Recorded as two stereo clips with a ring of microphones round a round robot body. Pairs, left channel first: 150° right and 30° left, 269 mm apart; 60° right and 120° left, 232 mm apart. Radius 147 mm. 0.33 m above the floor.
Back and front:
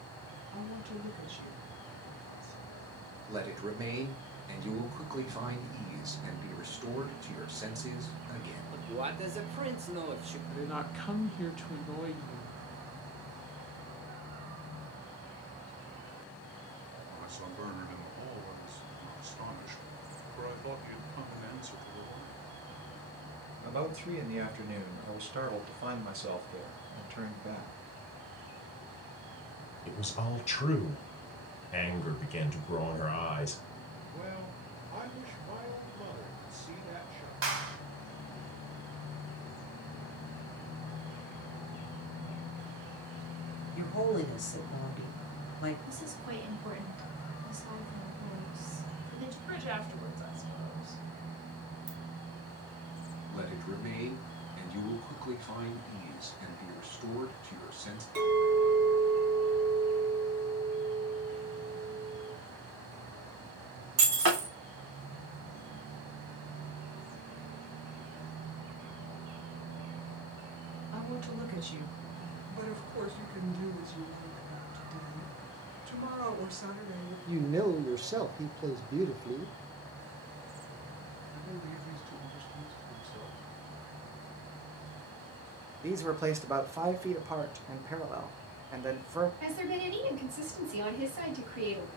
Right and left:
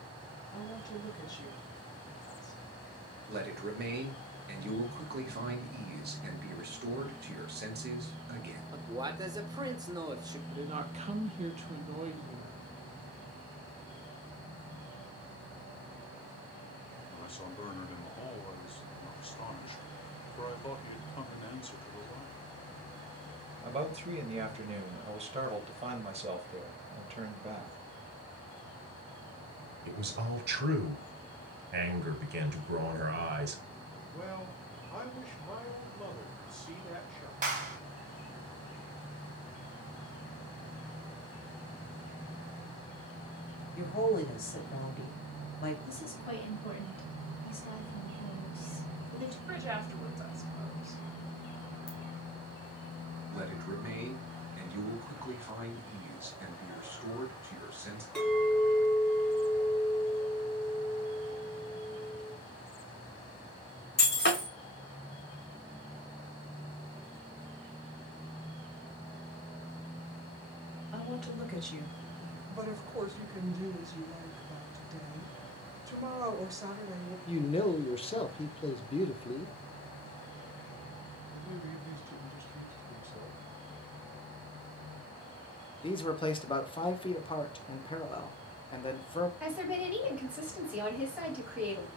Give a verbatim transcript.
I want to look at you. Let it remain, and you will quickly find ease and be restored to your senses again. But what does a prince know if she did not come here to annoy you? I saw Bernard in the hall. I was not astonished, for I thought he had come in answer to the light. About three in the afternoon, I was startled to find myself there, and turned back. It was all true. Anger began to grow in her eyes. Well, I wish my old mother could see that child. Your Holiness, said Malby, my... This is quite important, aside from the hymns. For the charge afterwards, I suppose. Let it remain, and you will quickly find ease and be restored to your sense. To look at you, but of course you can do as you like about today. Tomorrow or Saturday. You know yourself he plays beautifully. I believe these two industries themselves. These were placed about five feet apart and parallel, and then firm. Has there been any inconsistency on his side to create a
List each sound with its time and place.
0.5 s a woman speaking: 15° left, 3 m
3.3 s a man speaking: 100° left, 1.7 m
8.7 s a man speaking: 65° left, 1.1 m
10.5 s a woman speaking: 125° left, 0.9 m
17.1 s a man speaking: straight ahead, 1.3 m
23.6 s a man speaking: 60° left, 1.7 m
29.9 s a man speaking: 150° left, 1.4 m
34.1 s a man speaking: 25° left, 1.5 m
37.4 s a clap: 65° left, 2.5 m
43.8 s a woman speaking: 105° right, 1.8 m
45.9 s a woman speaking: 5° left, 2.5 m
49.5 s a woman speaking: 45° left, 2 m
51.9 s a ringtone: 10° right, 3.5 m
53.3 s a man speaking: 40° left, 3 m
58.1 s a clink: 30° left, 3 m
64.0 s breaking glass: 15° right, 3.5 m
70.9 s a woman speaking: 30° left, 2.5 m
72.5 s a woman speaking: 50° left, 1.8 m
77.3 s a man speaking: 30° right, 0.9 m
81.3 s a man speaking: 40° left, 3 m
85.8 s a man speaking: 35° right, 0.9 m
89.4 s a woman speaking: 35° left, 3.5 m